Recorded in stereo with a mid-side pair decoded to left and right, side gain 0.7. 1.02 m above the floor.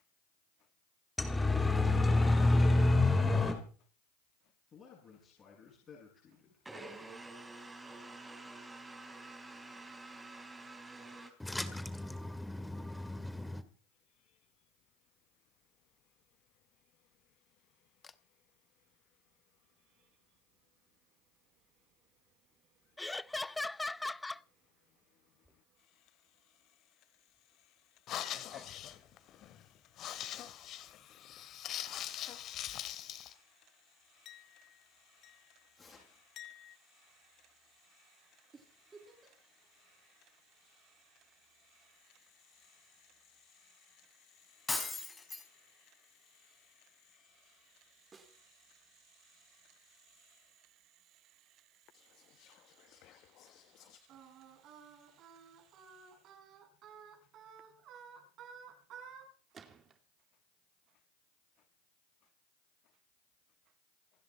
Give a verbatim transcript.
The labyrinth spider is better treated.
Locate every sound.
1.2 s a siren: 10° left, 2.5 m; by 3.5 s 15° left, 4 m
4.7 s a man speaking: 30° left, 8.5 m
6.7 s a blender: 15° right, 4 m
11.4 s a splash: 5° left, 1.7 m
18.0 s a camera shutter: 20° left, 0.9 m
23.0 s laughter: 5° left, 0.6 m
25.4 s knocking: 10° right, 4.5 m
28.1 s breathing: 50° left, 1.8 m
34.2 s a clink: 50° left, 2.5 m
35.8 s tearing paper: 20° left, 8 m
38.5 s a giggle: 25° right, 7.5 m
44.7 s breaking glass: 15° left, 4.5 m
48.1 s a snare drum: 25° right, 3.5 m
51.9 s whispering: 55° left, 1.4 m
54.1 s singing: 50° right, 7 m
59.5 s a gunshot: 35° right, 2.5 m